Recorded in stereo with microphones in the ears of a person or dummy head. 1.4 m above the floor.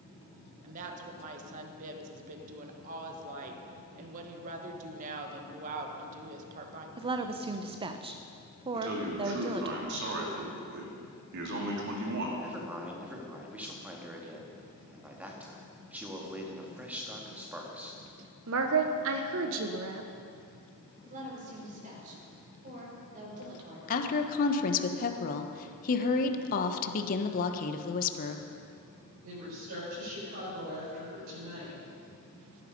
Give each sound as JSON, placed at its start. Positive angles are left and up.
{"t": 0.6, "sound": "a woman speaking", "side_deg": -40, "distance_m": 1.5}
{"t": 7.0, "sound": "a woman speaking", "side_deg": -30, "distance_m": 0.9}
{"t": 8.8, "sound": "a man speaking", "side_deg": -65, "distance_m": 2.5}
{"t": 12.4, "sound": "a man speaking", "side_deg": -10, "distance_m": 1.9}
{"t": 18.5, "sound": "a woman speaking", "side_deg": -70, "distance_m": 1.0}
{"t": 21.0, "sound": "a woman speaking", "side_deg": -40, "distance_m": 4.5}
{"t": 23.9, "sound": "a woman speaking", "side_deg": 50, "distance_m": 1.1}
{"t": 29.2, "sound": "a woman speaking", "side_deg": -75, "distance_m": 5.0}